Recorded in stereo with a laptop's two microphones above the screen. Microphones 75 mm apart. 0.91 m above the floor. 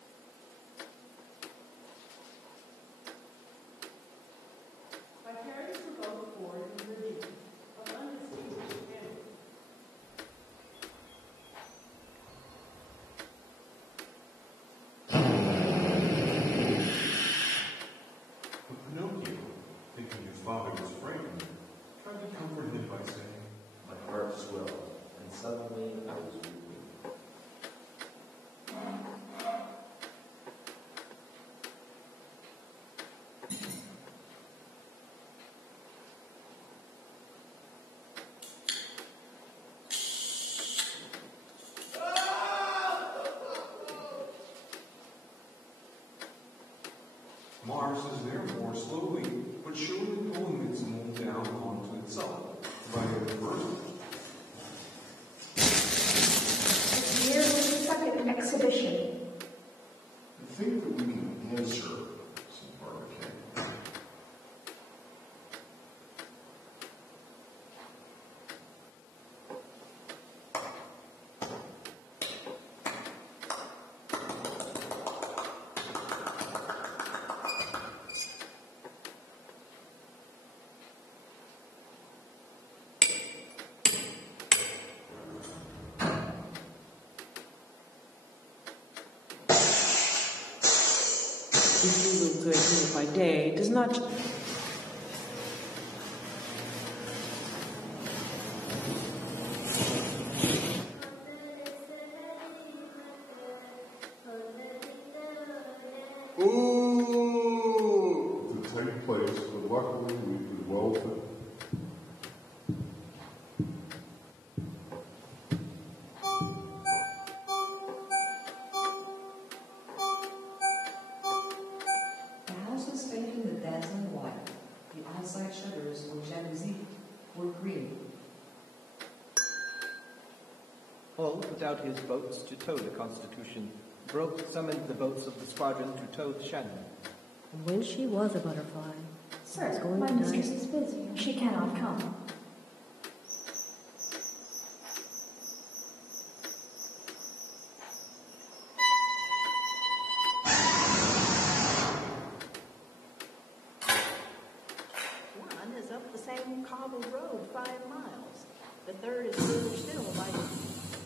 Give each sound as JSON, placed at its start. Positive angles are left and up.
{"t": 5.2, "sound": "a woman speaking", "side_deg": -15, "distance_m": 2.5}
{"t": 8.2, "sound": "tapping", "side_deg": 0, "distance_m": 6.0}
{"t": 10.0, "sound": "a bird", "side_deg": 25, "distance_m": 5.5}
{"t": 15.1, "sound": "a drill", "side_deg": 55, "distance_m": 2.5}
{"t": 18.7, "sound": "a man speaking", "side_deg": -40, "distance_m": 3.5}
{"t": 23.8, "sound": "a man speaking", "side_deg": -5, "distance_m": 5.5}
{"t": 28.7, "sound": "sawing", "side_deg": 15, "distance_m": 5.0}
{"t": 33.5, "sound": "a clunk", "side_deg": -15, "distance_m": 3.5}
{"t": 38.4, "sound": "a camera shutter", "side_deg": -15, "distance_m": 1.6}
{"t": 41.9, "sound": "crying", "side_deg": 15, "distance_m": 4.0}
{"t": 47.6, "sound": "a man speaking", "side_deg": 20, "distance_m": 4.0}
{"t": 52.6, "sound": "a drawer", "side_deg": 30, "distance_m": 5.0}
{"t": 55.6, "sound": "crumpling", "side_deg": 10, "distance_m": 0.8}
{"t": 57.0, "sound": "a woman speaking", "side_deg": 30, "distance_m": 3.0}
{"t": 60.4, "sound": "a man speaking", "side_deg": 20, "distance_m": 5.5}
{"t": 63.6, "sound": "a gunshot", "side_deg": 40, "distance_m": 0.7}
{"t": 70.5, "sound": "a clap", "side_deg": 35, "distance_m": 1.7}
{"t": 77.5, "sound": "a squeak", "side_deg": -60, "distance_m": 1.9}
{"t": 83.0, "sound": "hammering", "side_deg": 10, "distance_m": 1.5}
{"t": 85.1, "sound": "a sliding door", "side_deg": 20, "distance_m": 5.0}
{"t": 89.5, "sound": "breaking glass", "side_deg": 40, "distance_m": 3.0}
{"t": 91.8, "sound": "a woman speaking", "side_deg": 5, "distance_m": 1.4}
{"t": 94.1, "sound": "footsteps", "side_deg": 15, "distance_m": 5.0}
{"t": 101.0, "sound": "singing", "side_deg": 65, "distance_m": 2.5}
{"t": 106.4, "sound": "a shout", "side_deg": -35, "distance_m": 1.8}
{"t": 108.4, "sound": "a man speaking", "side_deg": 75, "distance_m": 2.5}
{"t": 111.2, "sound": "footsteps", "side_deg": 50, "distance_m": 1.5}
{"t": 116.2, "sound": "a ringtone", "side_deg": 70, "distance_m": 2.0}
{"t": 122.5, "sound": "a woman speaking", "side_deg": 10, "distance_m": 4.0}
{"t": 129.4, "sound": "a bell", "side_deg": -15, "distance_m": 0.5}
{"t": 131.2, "sound": "a man speaking", "side_deg": -25, "distance_m": 0.8}
{"t": 137.5, "sound": "a woman speaking", "side_deg": 10, "distance_m": 0.6}
{"t": 139.5, "sound": "a woman speaking", "side_deg": -5, "distance_m": 1.9}
{"t": 143.2, "sound": "a bird", "side_deg": 35, "distance_m": 2.0}
{"t": 148.8, "sound": "a violin", "side_deg": 20, "distance_m": 0.9}
{"t": 150.4, "sound": "a scream", "side_deg": 30, "distance_m": 6.5}
{"t": 153.8, "sound": "crushing", "side_deg": 15, "distance_m": 3.5}
{"t": 155.3, "sound": "a woman speaking", "side_deg": -5, "distance_m": 1.6}
{"t": 159.3, "sound": "a running tap", "side_deg": 20, "distance_m": 6.0}